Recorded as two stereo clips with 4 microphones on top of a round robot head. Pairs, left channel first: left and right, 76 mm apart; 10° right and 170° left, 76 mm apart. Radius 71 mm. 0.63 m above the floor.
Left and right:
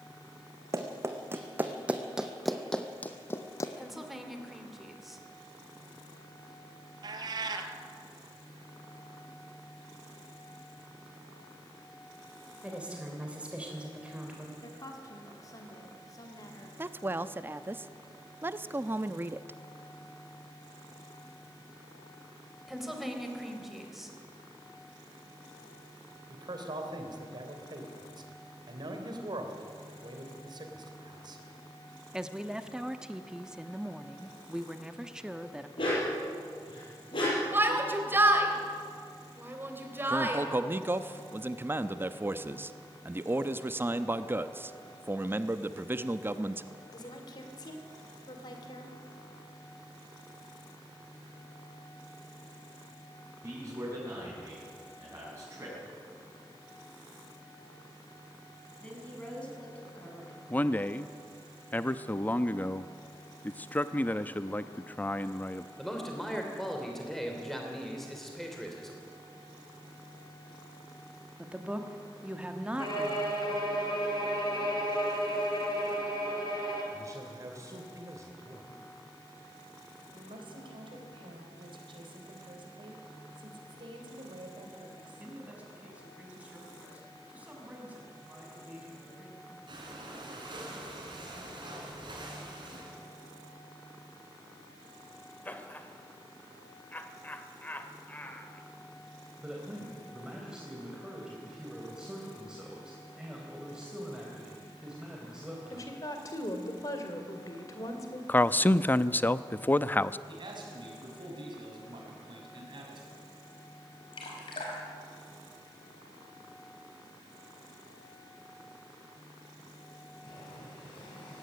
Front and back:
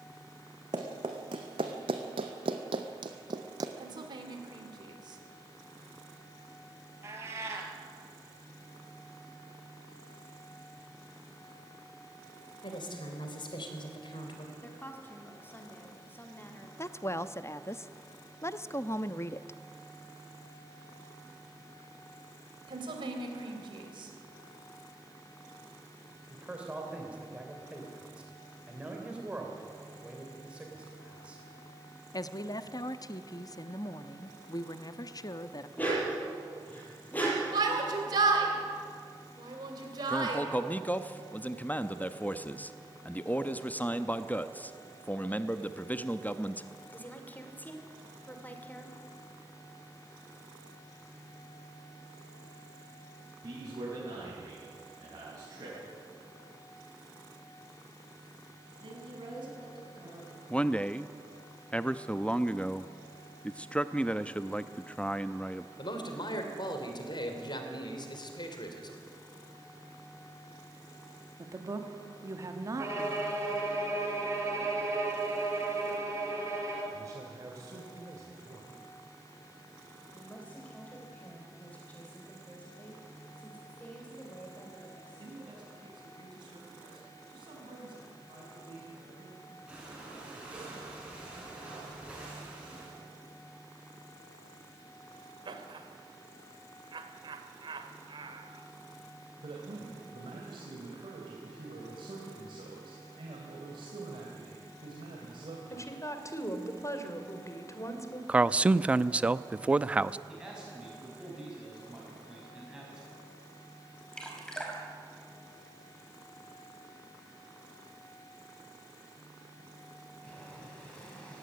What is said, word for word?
Pennsylvania cream cheese. By this time, my suspicions of the Count were... Their costume looks Sunday, some manner. That's well, said Athos. Let us go home and read it. Pennsylvania cream cheese. He cursed all things that gathered faithfuls, and knowing his world, waited for the sickness to pass. As we left our teepees in the morning, we were never sure that... Why won't you die? Why won't you die? Colonel Polkovnikov was in command of their forces, and the orders were signed by Goetz, former member of the Provisional Government. Does he like carrots here? Replied Carol. These were denied me, and I was tricked. Then he rose and looked at Colonel. One day, ever so long ago, it struck me that I should like to try and write a... The most admired quality today of the Japanese is his patriotism. But the book you have not read. But at length, the majesty and the courage of the hero inserted themselves, and, although still in agony, his madness left him. But she thought, too, of the pleasure it would be to once more... Karl soon found himself before the house. He asked me for full details of my complaint and asked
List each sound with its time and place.
0.7 s running footsteps: 145° right, 2.5 m; by 3.7 s 135° left, 1.5 m
3.8 s a woman speaking: straight behind, 3 m
7.0 s a cat meowing: 120° right, 1.4 m
12.6 s a woman speaking: 15° right, 3 m
14.6 s a woman speaking: 50° left, 1.9 m
16.8 s a woman speaking: 40° right, 0.7 m
22.7 s a woman speaking: straight behind, 3.5 m
26.3 s a man speaking: 110° right, 3 m
32.1 s a woman speaking: 10° right, 0.9 m
35.8 s a dog barking: 60° left, 7 m
37.5 s a shout: 150° right, 3.5 m
40.1 s a man speaking: 60° right, 0.7 m
46.9 s a woman speaking: 55° left, 2.5 m
53.4 s a man speaking: 150° right, 5.5 m
58.8 s a woman speaking: 165° left, 6.5 m
60.5 s a man speaking: 50° left, 0.6 m
65.8 s a man speaking: straight ahead, 3 m
71.4 s a woman speaking: 160° right, 1.6 m
72.8 s a violin: 120° left, 5.5 m
76.9 s a man speaking: 140° right, 2 m
80.1 s a woman speaking: 85° right, 4 m
85.2 s a man speaking: 160° right, 6 m
89.7 s breathing: 110° right, 5.5 m
95.5 s laughter: 160° left, 2.5 m
99.4 s a man speaking: 170° right, 3 m
105.7 s a woman speaking: 40° left, 2.5 m
108.3 s a man speaking: 120° left, 0.5 m
110.3 s a man speaking: 110° right, 5.5 m
114.1 s dripping: 70° left, 4.5 m
120.2 s boiling: 65° left, 6 m